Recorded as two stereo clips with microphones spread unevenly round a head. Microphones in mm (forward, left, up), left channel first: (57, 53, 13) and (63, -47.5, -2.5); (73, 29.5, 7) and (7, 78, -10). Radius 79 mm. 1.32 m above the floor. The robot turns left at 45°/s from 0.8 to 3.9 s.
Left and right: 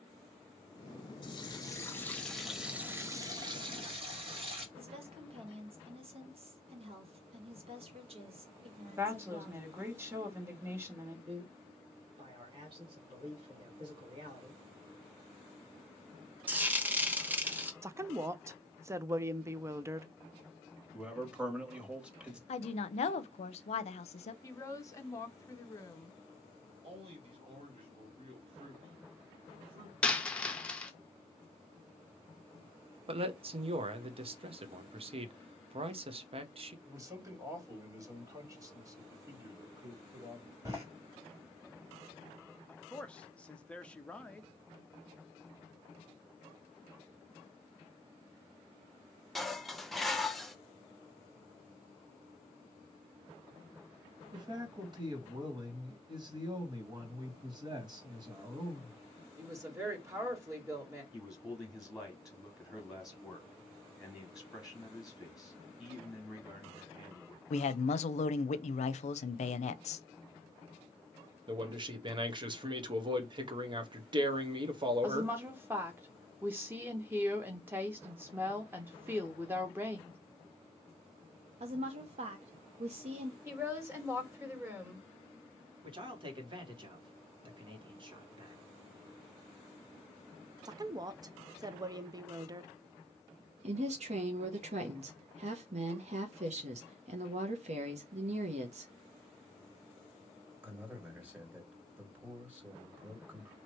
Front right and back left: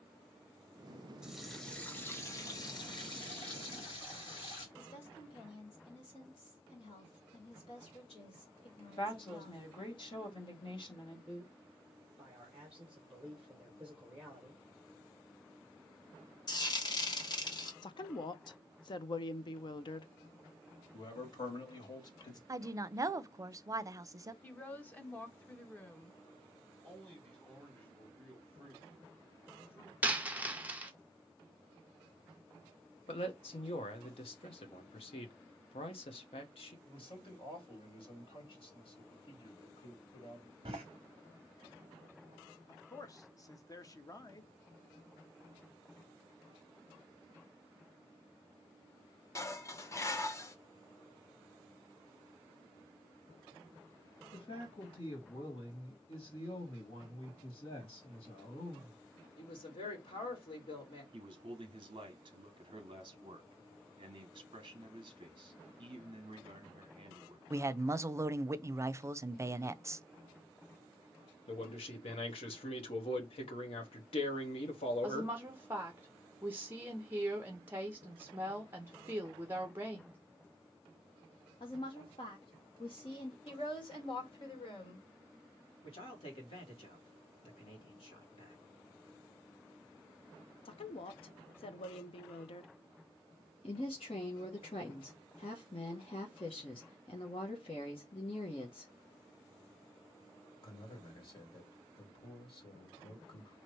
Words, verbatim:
His best companions innocence and health, and his best riches ignorance and Fatso's made a great show of indignation on it, Luke. By our absence of belief in their physical reality. Second what? Said William, bewildered. Whoever permanently holds its... I do not know, of course, why the house is so... He rose and walked through the room. Only these oranges were real fruit. But let Senora, the distressed one, proceed, for I suspect she... There was something awful in his unconsciousness of the figure that could put on... Of course, since there she rides. The faculty of willing is the only one we possess as our own. He was a very powerfully built man. He was holding his light to look at her last work, and the expression of his face, even in regarding her handiwork. We had muzzle-loading Whitney rifles and bayonets. No wonder she'd been anxious for me to avoid Pickering after daring me to follow her. As a matter of fact, we see and hear and taste and smell and feel with our brain. As a matter of fact, we see and... He rose and walked through the room. Which I'll take advantage of, the Canadian shot back. Second what? Said William, bewildered. In his train were the Tritons, half men, half fishes, and the water fairies, the Nereids. Another letter said that the poor soul broke completely.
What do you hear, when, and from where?
1.2 s a running tap: 60° left, 1.9 m; by 4.7 s 60° right, 1.9 m
4.8 s a woman speaking: 65° right, 1.8 m
8.9 s a woman speaking: 20° right, 1.8 m
11.3 s a man speaking: 135° right, 1.2 m
16.5 s frying: 10° right, 1.0 m
17.8 s a woman speaking: 20° right, 0.6 m
20.9 s a man speaking: 5° right, 1.7 m
22.5 s a woman speaking: 90° left, 0.6 m
24.4 s a woman speaking: 35° left, 0.8 m
26.8 s a man speaking: 120° right, 1.4 m
30.0 s a dropped coin: 75° left, 0.6 m
33.1 s a man speaking: 60° right, 0.7 m
36.9 s a man speaking: 30° right, 2 m
40.6 s a door slam: 160° right, 1.1 m
42.7 s a man speaking: 15° left, 0.9 m
49.4 s dishes clattering: 10° left, 0.8 m
54.3 s a man speaking: 40° right, 2.0 m
59.4 s a woman speaking: 30° right, 1.9 m
61.1 s a man speaking: 170° right, 1.0 m
67.5 s a man speaking: 90° left, 0.5 m
71.5 s a man speaking: 55° right, 1.0 m
75.0 s a woman speaking: 155° right, 0.6 m
81.6 s a woman speaking: 70° right, 0.6 m
83.5 s a woman speaking: 25° right, 2 m
85.8 s a man speaking: 50° right, 1.6 m
90.7 s a woman speaking: 35° right, 0.6 m
93.6 s a woman speaking: 85° right, 0.8 m
100.6 s a man speaking: 20° right, 2 m